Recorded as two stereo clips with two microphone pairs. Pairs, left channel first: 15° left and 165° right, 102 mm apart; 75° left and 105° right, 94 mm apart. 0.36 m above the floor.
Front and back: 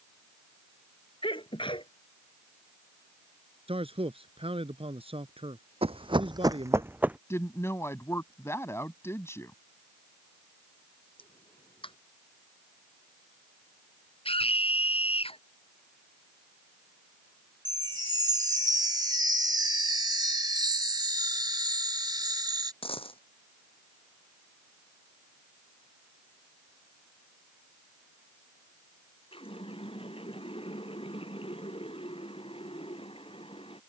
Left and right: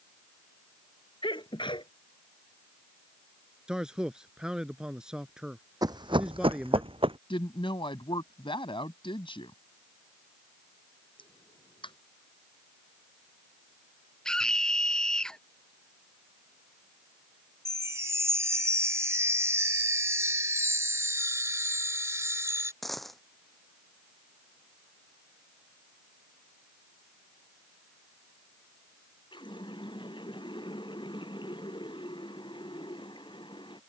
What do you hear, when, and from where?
1.2 s a sneeze: 45° left
3.7 s a man speaking: 170° left
5.8 s running footsteps: 155° right; by 7.2 s 90° right
7.3 s a woman speaking: 75° left
11.2 s a pop: 45° left
14.2 s a scream: 10° right
17.6 s a chime: 150° right
22.8 s a dropped coin: 15° right
29.3 s a running tap: 40° left